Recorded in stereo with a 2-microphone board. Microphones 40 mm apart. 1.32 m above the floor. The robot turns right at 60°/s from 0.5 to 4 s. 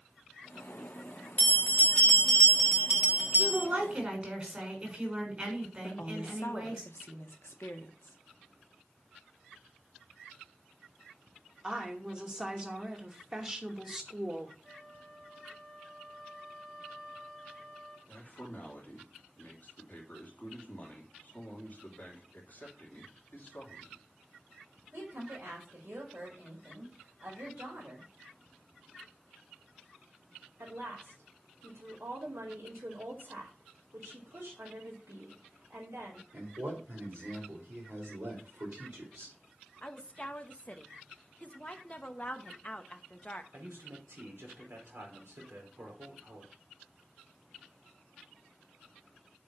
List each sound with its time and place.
1.4 s a bell: 120° left, 2.5 m; by 3.7 s 105° right, 2.5 m
3.4 s a woman speaking: 65° right, 5.5 m; by 6.8 s 25° right, 5.5 m
5.8 s a woman speaking: 75° left (ahead or behind), 1.6 m
11.6 s a woman speaking: 15° right (ahead or behind), 2.5 m
14.6 s a flute: 10° right (ahead or behind), 4 m
18.1 s a man speaking: 45° left (ahead or behind), 2.5 m
24.9 s a woman speaking: 65° right (ahead or behind), 5 m
30.6 s a woman speaking: 90° right, 3.5 m
36.3 s a man speaking: 60° right (ahead or behind), 5 m
39.8 s a woman speaking: 30° left (ahead or behind), 1.2 m
43.5 s a man speaking: 60° right (ahead or behind), 4.5 m